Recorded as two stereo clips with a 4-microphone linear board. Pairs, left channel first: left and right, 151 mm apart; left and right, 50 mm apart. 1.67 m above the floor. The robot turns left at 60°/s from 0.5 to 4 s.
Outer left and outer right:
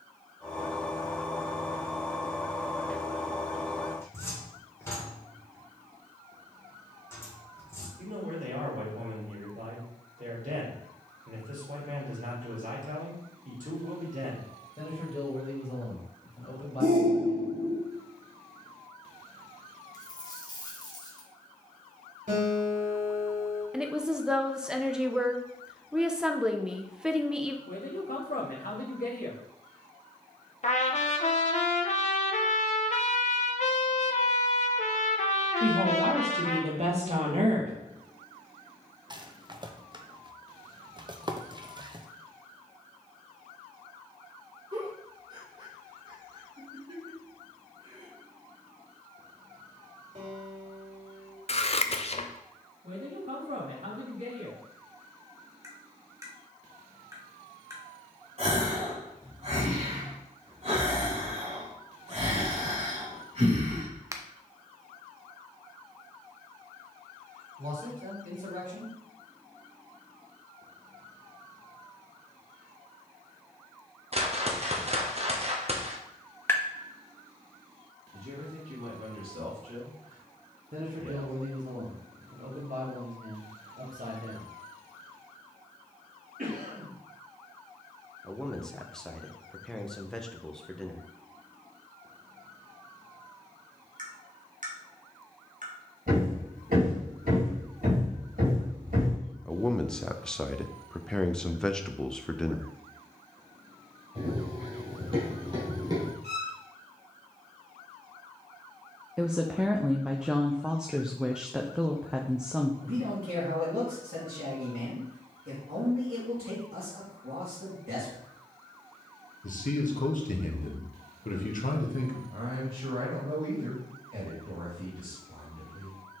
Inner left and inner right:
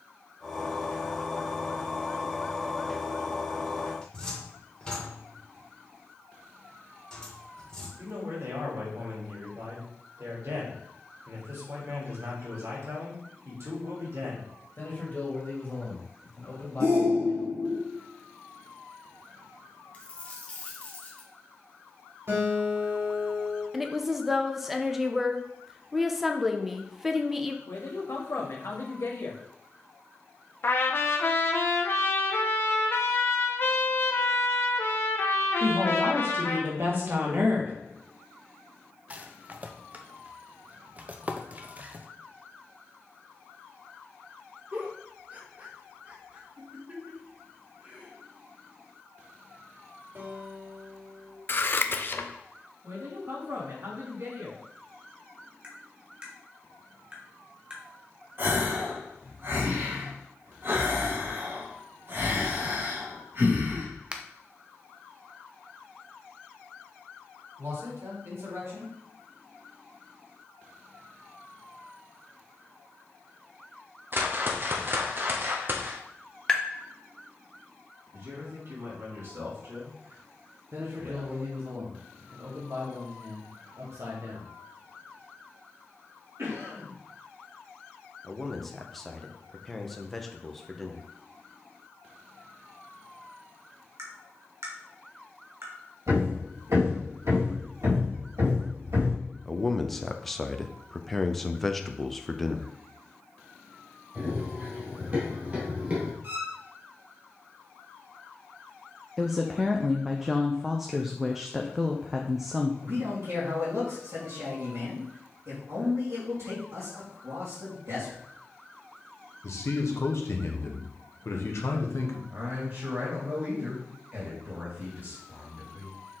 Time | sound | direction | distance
4.0 | a cupboard door | 20° left (ahead or behind) | 2 m
8.0 | a man speaking | 65° right (ahead or behind) | 3 m
14.8 | a man speaking | 40° left (ahead or behind) | 2.5 m
16.8 | a shout | 80° right | 3 m
19.9 | a dropped coin | 30° left (ahead or behind) | 1.7 m
22.3 | a guitar | 65° right (ahead or behind) | 4 m
23.7 | a woman speaking | 5° right (ahead or behind) | 0.8 m
27.7 | a man speaking | 75° left (ahead or behind) | 1.7 m
30.6 | a trumpet | 55° left (ahead or behind) | 0.8 m
35.6 | a woman speaking | 50° right (ahead or behind) | 2.0 m
39.1 | a rattle | 30° right (ahead or behind) | 0.6 m
44.7 | a giggle | 30° right (ahead or behind) | 1.7 m
50.1 | a guitar | 55° right (ahead or behind) | 3.5 m
51.5 | scissors | 45° left (ahead or behind) | 0.5 m
52.8 | a man speaking | 65° right (ahead or behind) | 4 m
55.6 | tapping | 20° right (ahead or behind) | 1.6 m
58.4 | a gasp | 50° right (ahead or behind) | 4 m
64.1 | a finger snap | 20° right (ahead or behind) | 0.6 m
67.6 | a man speaking | 70° right (ahead or behind) | 4 m
74.1 | a whoosh | 45° right (ahead or behind) | 1.0 m
76.5 | tapping | 15° left (ahead or behind) | 1.3 m
78.1 | a man speaking | 75° right (ahead or behind) | 3.5 m
80.7 | a man speaking | 65° right (ahead or behind) | 1.4 m
86.4 | a cough | 75° right (ahead or behind) | 3 m
88.2 | a man speaking | 5° left (ahead or behind) | 1.0 m
94.0 | tapping | 65° right (ahead or behind) | 1.7 m
96.1 | hammering | 80° right | 4 m
99.5 | a man speaking | 5° left (ahead or behind) | 0.5 m
104.2 | running footsteps | 40° right (ahead or behind) | 3.5 m
106.2 | a violin | 50° right (ahead or behind) | 3.5 m
109.2 | a woman speaking | 5° right (ahead or behind) | 0.6 m
112.8 | a man speaking | 85° right | 3.5 m
119.4 | a man speaking | 65° left (ahead or behind) | 1.2 m
122.3 | a man speaking | 45° right (ahead or behind) | 2.5 m